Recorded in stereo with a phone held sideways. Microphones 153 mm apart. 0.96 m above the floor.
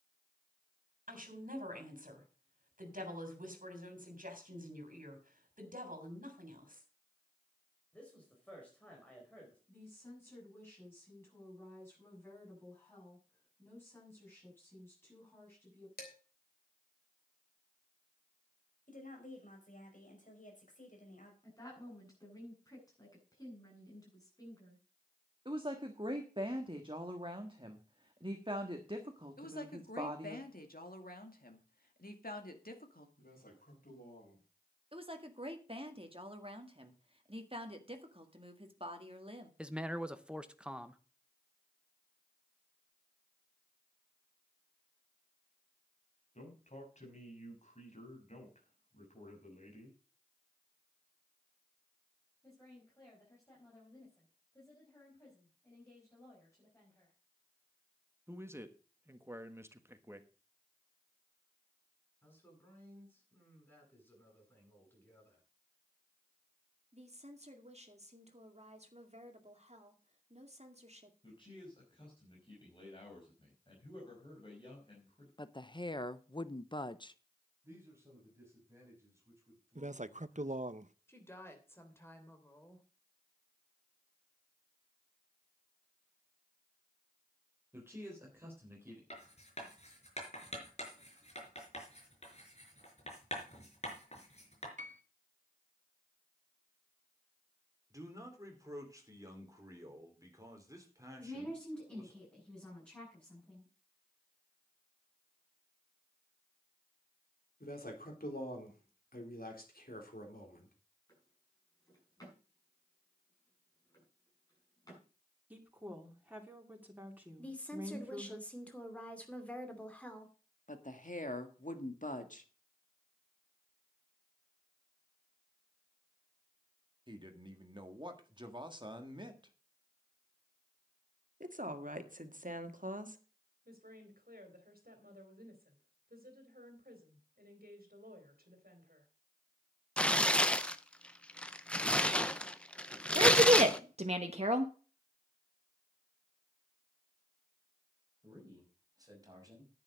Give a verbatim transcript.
I shall never answer. The devil has whispered his own suggestions in your ear. The devil and nothing else. This was the first time I had heard this. These censored wishes seem to arise from a veritable hell. No censorship seems too harsh to be a... He did not leave Maudsley Abbey until he had succeeded in the... At that moment, the ring pricked like a pin running into his finger. It was like a great bandage all around him, and he found it difficult to move his body. It was like a great bandage all around him, and he found it difficult. Yes, I crept along. It was like a great bandage all around him, and he found it difficult to move his body or limb. His manner was a forced calm. Don't talk to me, you creetur, don't, retorted the lady. Miss Vrain declared that her stepmother was innocent, visited her in prison, and engaged a lawyer to defend her. Who is it? Inquired Mister Pickwick. As for brains, mm, that is another thing altogether. These censored wishes seem to arise from a veritable hell. No censorship. Lucia is accustomed to keeping late hours with me, and who ever heard of a young and pretty... But the hair wouldn't budge. These are some of the disadvantages which would... And as I crept along... She died some time ago. Lucia is accustomed to keeping... Do not reproach the young Creole, because this passion... His manner seemed to indicate that he was on the track of something. But as I crept along, I relaxed care for a moment. Keep cool. Have your wits about you. These censored wishes seem to arise from a veritable hell. But the hair wouldn't budge. He didn't even know what Javasan meant. It's all right, said Santa Claus. Miss Vrain declared that her stepmother was innocent, visited her in prison, and engaged a lawyer to defend her. Where'd you get it? Demanded Carol. Three, said Tarzan.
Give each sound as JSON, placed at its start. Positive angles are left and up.
{"t": 1.1, "sound": "a woman speaking", "side_deg": -60, "distance_m": 3.5}
{"t": 7.9, "sound": "a man speaking", "side_deg": 10, "distance_m": 5.5}
{"t": 9.7, "sound": "a woman speaking", "side_deg": 15, "distance_m": 7.0}
{"t": 16.0, "sound": "dishes clattering", "side_deg": 85, "distance_m": 3.5}
{"t": 18.9, "sound": "a woman speaking", "side_deg": 55, "distance_m": 5.5}
{"t": 21.4, "sound": "a woman speaking", "side_deg": 20, "distance_m": 8.0}
{"t": 25.4, "sound": "a woman speaking", "side_deg": -35, "distance_m": 1.4}
{"t": 29.4, "sound": "a woman speaking", "side_deg": 70, "distance_m": 2.0}
{"t": 33.2, "sound": "a man speaking", "side_deg": 85, "distance_m": 5.0}
{"t": 34.9, "sound": "a woman speaking", "side_deg": -40, "distance_m": 2.0}
{"t": 39.6, "sound": "a man speaking", "side_deg": -5, "distance_m": 1.0}
{"t": 46.4, "sound": "a man speaking", "side_deg": 50, "distance_m": 5.5}
{"t": 52.4, "sound": "a woman speaking", "side_deg": 20, "distance_m": 6.0}
{"t": 58.3, "sound": "a man speaking", "side_deg": -15, "distance_m": 1.5}
{"t": 62.2, "sound": "a man speaking", "side_deg": 15, "distance_m": 8.0}
{"t": 66.9, "sound": "a woman speaking", "side_deg": -45, "distance_m": 2.5}
{"t": 71.2, "sound": "a man speaking", "side_deg": 30, "distance_m": 5.0}
{"t": 75.4, "sound": "a woman speaking", "side_deg": 30, "distance_m": 0.7}
{"t": 77.6, "sound": "a man speaking", "side_deg": -15, "distance_m": 5.5}
{"t": 79.8, "sound": "a man speaking", "side_deg": -55, "distance_m": 0.6}
{"t": 81.1, "sound": "a woman speaking", "side_deg": 15, "distance_m": 3.0}
{"t": 87.7, "sound": "a man speaking", "side_deg": -15, "distance_m": 4.0}
{"t": 89.1, "sound": "writing", "side_deg": 45, "distance_m": 5.0}
{"t": 94.8, "sound": "a piano", "side_deg": -55, "distance_m": 1.3}
{"t": 97.9, "sound": "a man speaking", "side_deg": -20, "distance_m": 3.5}
{"t": 101.2, "sound": "a woman speaking", "side_deg": 10, "distance_m": 7.0}
{"t": 107.6, "sound": "a man speaking", "side_deg": 75, "distance_m": 3.5}
{"t": 111.1, "sound": "a drawer", "side_deg": 25, "distance_m": 6.5}
{"t": 115.5, "sound": "a woman speaking", "side_deg": -10, "distance_m": 2.5}
{"t": 117.4, "sound": "a woman speaking", "side_deg": 10, "distance_m": 2.5}
{"t": 120.7, "sound": "a woman speaking", "side_deg": 55, "distance_m": 1.7}
{"t": 127.1, "sound": "a man speaking", "side_deg": -30, "distance_m": 1.7}
{"t": 131.4, "sound": "a woman speaking", "side_deg": -60, "distance_m": 1.6}
{"t": 133.7, "sound": "a woman speaking", "side_deg": -70, "distance_m": 3.0}
{"t": 140.0, "sound": "tearing paper", "side_deg": 5, "distance_m": 0.7}
{"t": 143.2, "sound": "a woman speaking", "side_deg": -45, "distance_m": 1.0}
{"t": 148.2, "sound": "a man speaking", "side_deg": -25, "distance_m": 6.0}